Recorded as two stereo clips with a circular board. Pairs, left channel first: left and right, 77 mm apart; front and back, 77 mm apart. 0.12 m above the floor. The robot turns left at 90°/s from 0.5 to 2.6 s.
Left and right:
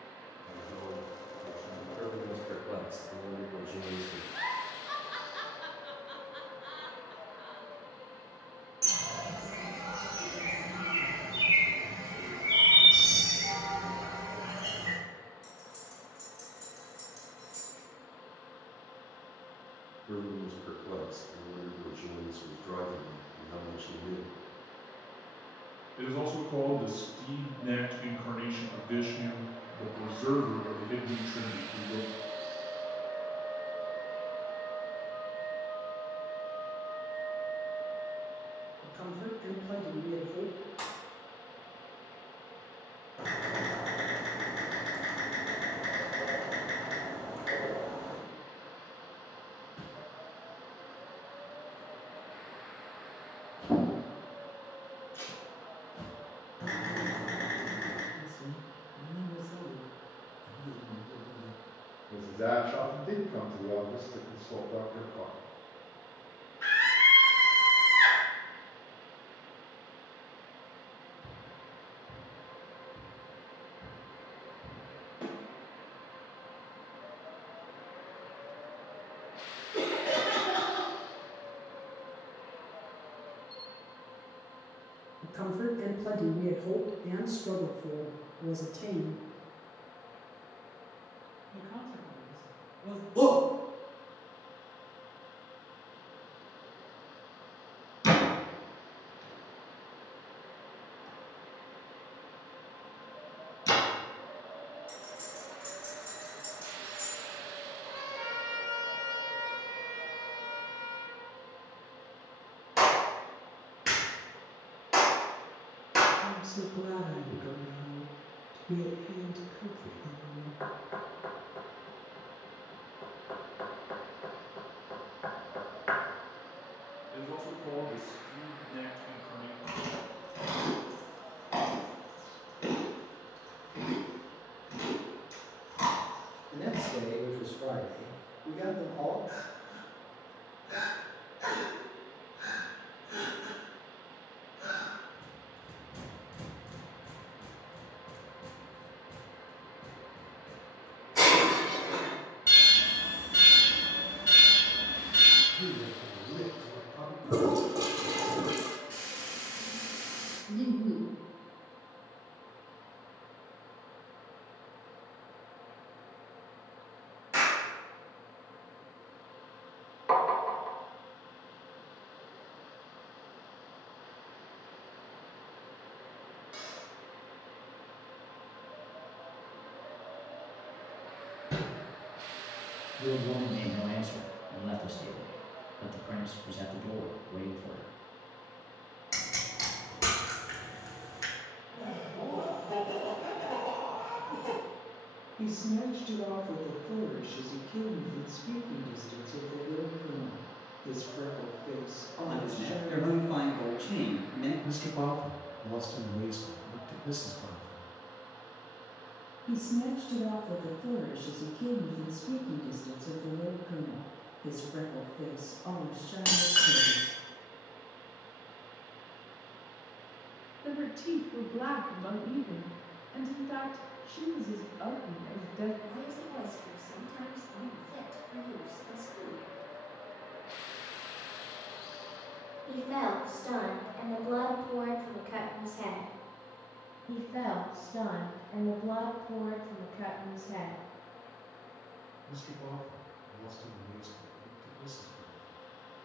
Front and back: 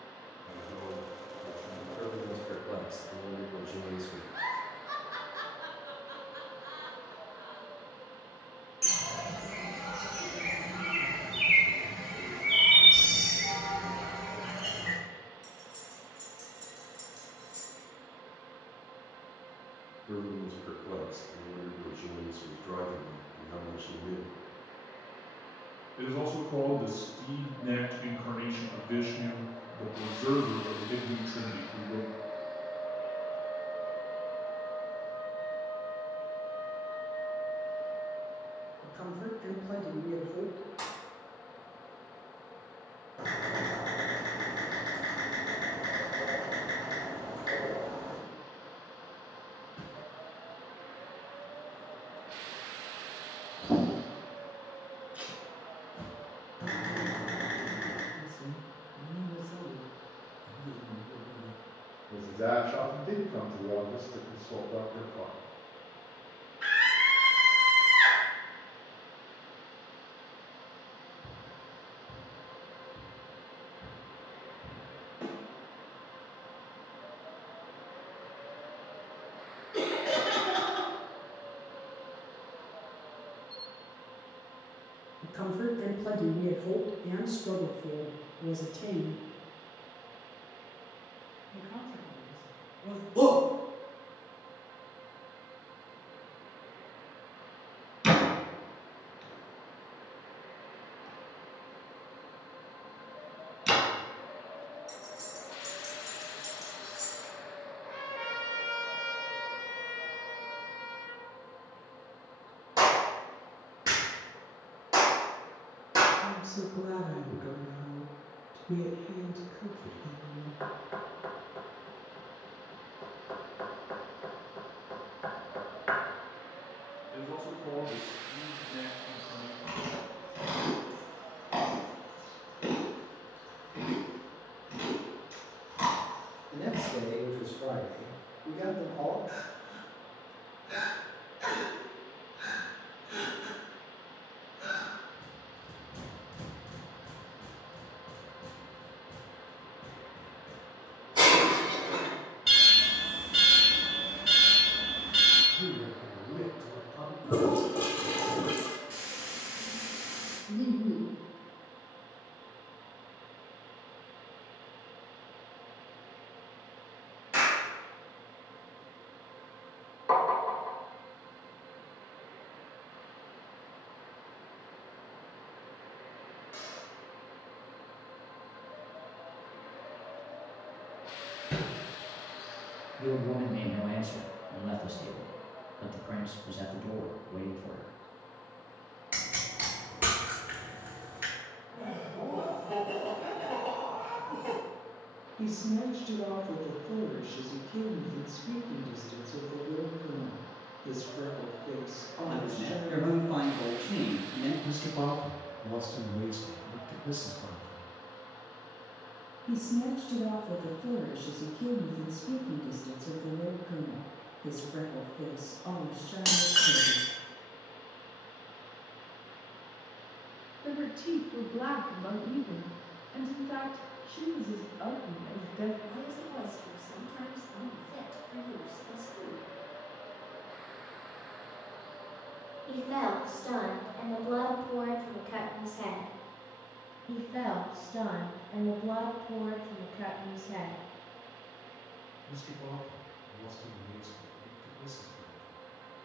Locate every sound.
0.5 s a man speaking: 100° right, 1.4 m; by 1.9 s 140° left, 1.4 m
2.0 s a man speaking: 15° right, 1.1 m; by 4.2 s 70° right, 1.1 m
4.3 s a giggle: 165° right, 0.6 m
8.8 s a bird: 95° right, 0.7 m
15.4 s cutlery clinking: 170° left, 2.0 m
20.1 s a man speaking: 155° left, 1.3 m
26.0 s a man speaking: 150° right, 1.3 m
32.1 s a flute: 160° right, 0.9 m
38.8 s a woman speaking: 115° right, 1.2 m
40.8 s a pop: 170° left, 1.6 m
43.2 s typing on a keyboard: straight behind, 1.9 m
49.8 s a whoosh: 170° left, 1.4 m
55.1 s tape being pulled: 120° left, 0.5 m
56.6 s typing on a keyboard: 140° left, 1.4 m
58.1 s a man speaking: 155° right, 1.2 m
62.1 s a man speaking: 160° left, 1.4 m
66.6 s a scream: 115° left, 1.4 m
71.2 s footsteps: 100° right, 0.8 m; by 74.8 s 150° right, 2.5 m
75.2 s a snare drum: 140° right, 1.4 m
79.7 s laughter: 75° left, 1.2 m
83.5 s a camera shutter: 80° right, 0.8 m
85.2 s a woman speaking: 90° right, 1.5 m
91.5 s a man speaking: 125° right, 1.7 m
93.2 s a shout: 140° left, 1.2 m
98.0 s a door slam: 95° left, 1.7 m
104.9 s cutlery clinking: 150° right, 1.5 m
107.8 s a trumpet: 80° right, 1.0 m
112.8 s a clap: straight behind, 1.6 m
116.2 s a woman speaking: 30° right, 1.6 m
120.6 s knocking: 50° left, 0.9 m
127.1 s a man speaking: 140° left, 1.3 m
129.6 s chewing: 135° left, 1.5 m
136.5 s a man speaking: 175° right, 2.0 m
139.3 s crying: 90° left, 1.9 m
145.2 s a rattle: 50° right, 1.6 m
151.2 s breaking glass: 175° right, 1.9 m
152.5 s an alarm: 95° left, 1.0 m
155.5 s a man speaking: 75° left, 1.7 m
157.2 s a toilet flushing: 60° right, 0.8 m
158.9 s frying: 130° left, 1.4 m
160.5 s laughter: 5° right, 1.2 m
167.3 s a clap: 135° right, 1.8 m
170.1 s tapping: 175° right, 0.6 m
176.5 s a cupboard door: 30° right, 0.7 m
181.5 s a whoosh: 85° right, 1.0 m
183.0 s a man speaking: 160° right, 1.3 m
189.1 s a pop: 120° left, 1.0 m
191.7 s laughter: 115° left, 1.6 m
195.4 s a woman speaking: 160° right, 1.9 m
202.2 s a man speaking: 160° right, 1.1 m
204.6 s a man speaking: 160° left, 1.2 m
209.5 s a woman speaking: 60° left, 1.3 m
216.2 s dishes clattering: 85° left, 0.8 m
220.6 s a woman speaking: 150° left, 1.2 m
225.8 s a woman speaking: 125° right, 1.5 m
232.7 s a woman speaking: 65° right, 1.3 m
237.1 s a woman speaking: 90° left, 2.0 m
242.3 s a man speaking: straight behind, 1.8 m